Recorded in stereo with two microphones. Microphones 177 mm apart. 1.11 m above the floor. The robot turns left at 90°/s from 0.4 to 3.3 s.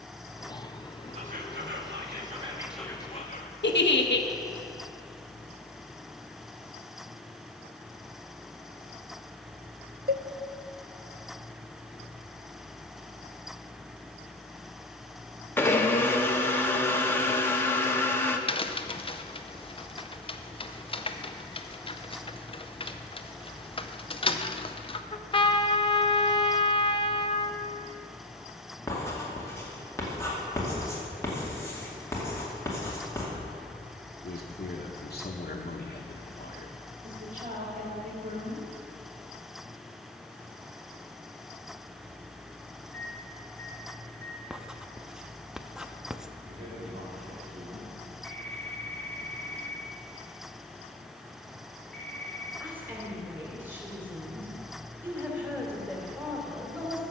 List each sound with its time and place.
1.1 s whispering: 35° right, 1.5 m; by 3.5 s 135° left, 1.5 m
3.6 s a giggle: 85° left, 0.9 m
10.1 s a cowbell: 60° right (ahead or behind), 0.6 m
15.6 s a blender: 10° left (ahead or behind), 0.9 m
18.5 s a crack: 30° left (ahead or behind), 0.5 m
25.1 s a trumpet: 30° left (ahead or behind), 0.5 m
28.9 s writing: 15° left (ahead or behind), 2.5 m
34.2 s a man speaking: 60° left (ahead or behind), 1.0 m
37.0 s a woman speaking: 45° right (ahead or behind), 2.5 m
42.9 s a microwave: 85° right, 4.5 m
44.5 s writing: 5° right (ahead or behind), 0.5 m
46.5 s a man speaking: 45° right (ahead or behind), 3 m
48.2 s a phone ringing: 5° left (ahead or behind), 4.5 m
52.6 s a woman speaking: 10° right (ahead or behind), 3 m